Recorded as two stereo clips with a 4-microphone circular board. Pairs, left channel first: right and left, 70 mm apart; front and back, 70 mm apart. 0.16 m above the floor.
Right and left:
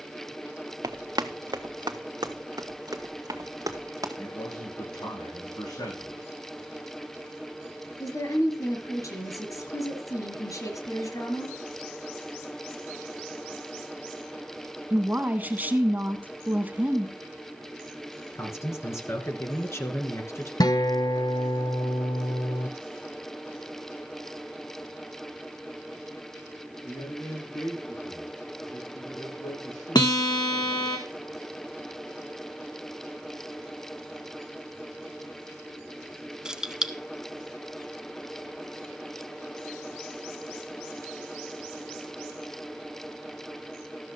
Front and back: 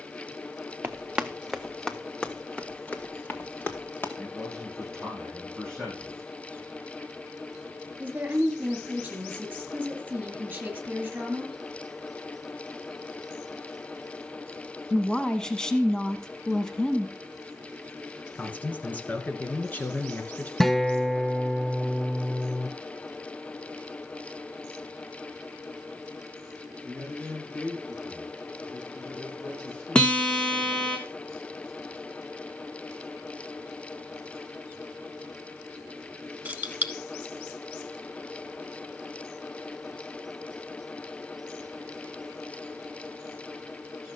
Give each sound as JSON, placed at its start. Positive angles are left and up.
{"t": 0.8, "sound": "running footsteps", "azimuth_deg": 115, "distance_m": 1.0}
{"t": 4.2, "sound": "a man speaking", "azimuth_deg": -80, "distance_m": 8.0}
{"t": 8.0, "sound": "a woman speaking", "azimuth_deg": -115, "distance_m": 3.0}
{"t": 14.9, "sound": "a woman speaking", "azimuth_deg": 70, "distance_m": 1.2}
{"t": 18.4, "sound": "a man speaking", "azimuth_deg": -60, "distance_m": 2.0}
{"t": 20.6, "sound": "a guitar", "azimuth_deg": -85, "distance_m": 0.6}
{"t": 26.8, "sound": "a man speaking", "azimuth_deg": -70, "distance_m": 8.0}
{"t": 29.9, "sound": "a guitar", "azimuth_deg": -75, "distance_m": 2.5}
{"t": 36.5, "sound": "keys jangling", "azimuth_deg": 155, "distance_m": 0.9}